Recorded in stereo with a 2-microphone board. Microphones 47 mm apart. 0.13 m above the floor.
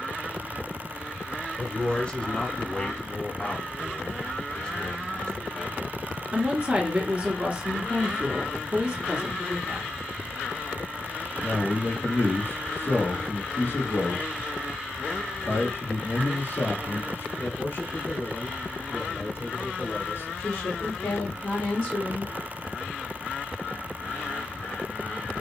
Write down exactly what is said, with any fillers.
Of yours is not the way to go about this. On one side of it was a rustling cornfield, always pleasant to look at. Now we make a move, so, from a piece of rope, tie it to the end of the sapling. The worship of the Lord, yet meditated with the lotus. Bishop and Caleb not answering.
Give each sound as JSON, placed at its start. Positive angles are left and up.
{"t": 1.6, "sound": "a man speaking", "side_deg": 20, "distance_m": 1.2}
{"t": 6.3, "sound": "a woman speaking", "side_deg": -25, "distance_m": 2.0}
{"t": 11.4, "sound": "a man speaking", "side_deg": 50, "distance_m": 3.0}
{"t": 17.4, "sound": "a man speaking", "side_deg": 60, "distance_m": 2.0}
{"t": 20.4, "sound": "a woman speaking", "side_deg": 60, "distance_m": 2.5}